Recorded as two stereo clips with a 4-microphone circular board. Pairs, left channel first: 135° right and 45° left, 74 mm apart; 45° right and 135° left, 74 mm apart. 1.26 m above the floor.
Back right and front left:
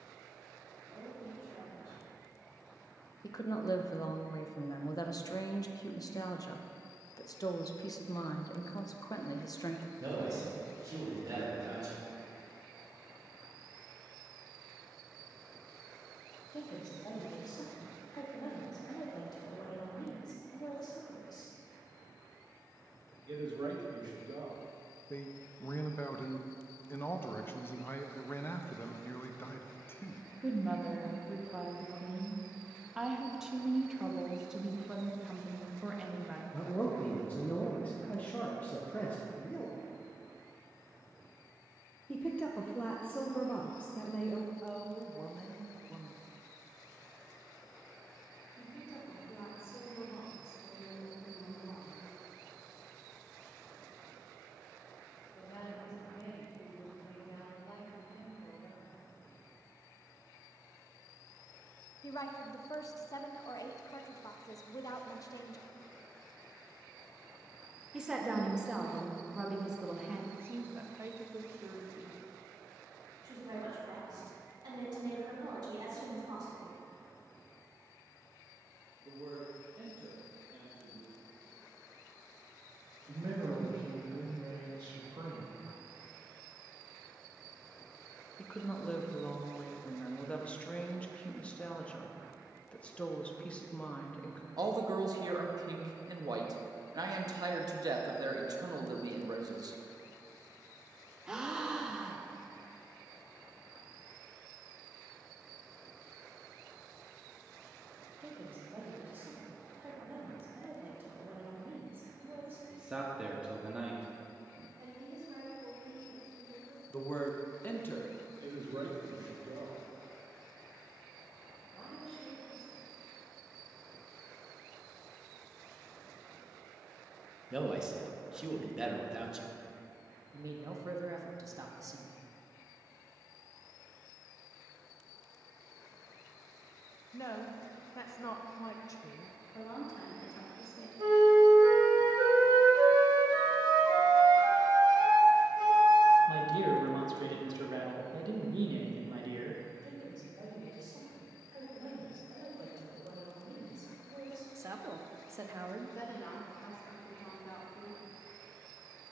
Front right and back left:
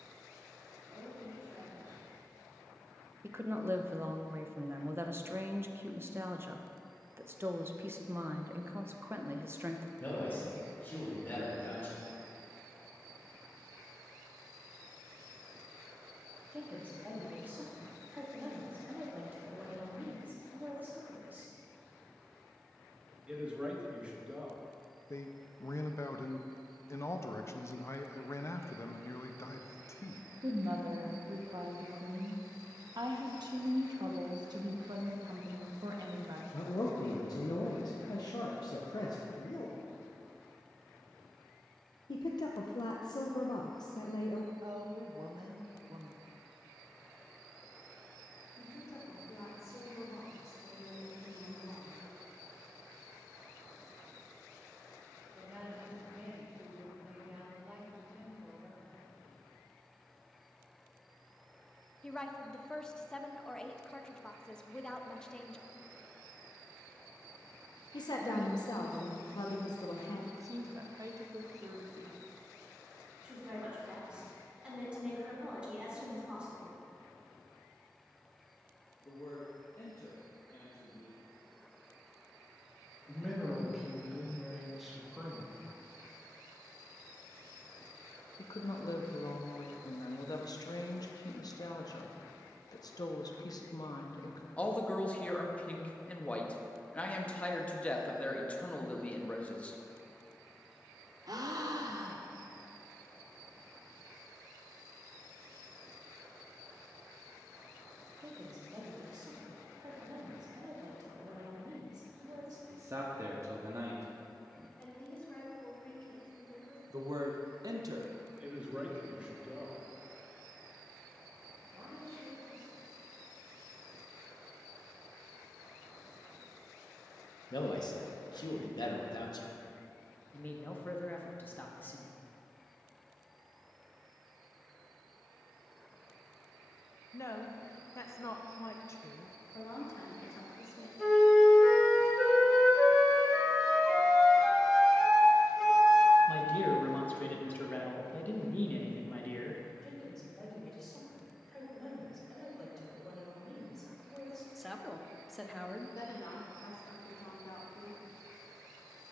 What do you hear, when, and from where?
0.8 s a woman speaking: 80° left, 2.5 m
3.2 s a woman speaking: 170° right, 0.6 m
10.0 s a man speaking: 15° left, 2.5 m
16.5 s a woman speaking: 160° right, 1.9 m
23.3 s a man speaking: 60° left, 1.3 m
25.1 s a man speaking: 85° right, 0.5 m
30.4 s a woman speaking: 125° left, 1.0 m
36.5 s a man speaking: 70° right, 0.8 m
42.1 s a woman speaking: 65° right, 0.5 m
44.6 s a woman speaking: 130° left, 0.6 m
48.6 s a woman speaking: 85° right, 2 m
55.4 s a woman speaking: 155° right, 2.5 m
62.0 s a woman speaking: 125° right, 0.5 m
67.9 s a woman speaking: 35° right, 1.0 m
70.3 s a woman speaking: 100° left, 0.7 m
73.2 s a woman speaking: 60° left, 2.5 m
79.0 s a man speaking: straight ahead, 1.3 m
83.1 s a man speaking: 50° left, 1.6 m
88.4 s a woman speaking: 65° right, 0.8 m
94.6 s a man speaking: 25° left, 0.8 m
101.3 s a gasp: 125° left, 0.6 m
108.2 s a woman speaking: 105° left, 2 m
112.7 s a man speaking: 115° left, 0.8 m
114.8 s a woman speaking: 20° left, 2 m
116.9 s a man speaking: 165° left, 0.6 m
118.4 s a man speaking: 60° left, 1.2 m
121.7 s a woman speaking: 125° left, 2.0 m
127.5 s a man speaking: 35° right, 0.9 m
130.3 s a man speaking: 15° left, 0.8 m
137.1 s a woman speaking: 95° right, 0.6 m
139.5 s a woman speaking: 95° right, 1.6 m
141.0 s a flute: 40° left, 1.1 m
146.3 s a man speaking: 20° left, 1.0 m
149.8 s a woman speaking: 40° left, 3 m
154.6 s a woman speaking: 45° left, 0.6 m
155.9 s a woman speaking: 80° right, 1.4 m